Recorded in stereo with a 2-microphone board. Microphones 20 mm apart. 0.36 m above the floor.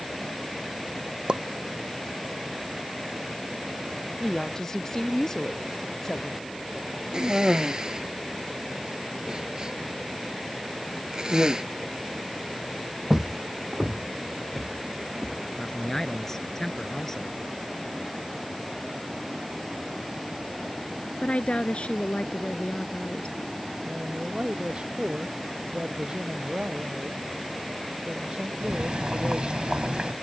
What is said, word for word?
You ought to succeed easily, said the Talking idleness, temper also. But I doubt if she will like the way we operate. And you're right, it's poor, but the Jim and Dry, but I can't live the way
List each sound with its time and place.
1.3 s a pop: 50° right (ahead or behind)
4.2 s a woman speaking: 30° left (ahead or behind)
7.1 s a cough: 45° right (ahead or behind)
13.1 s footsteps: 20° right (ahead or behind); by 16.2 s 40° right (ahead or behind)
15.6 s a man speaking: 30° left (ahead or behind)
21.2 s a woman speaking: 75° left (ahead or behind)
23.8 s a man speaking: 40° right (ahead or behind)
28.6 s boiling: 60° right (ahead or behind)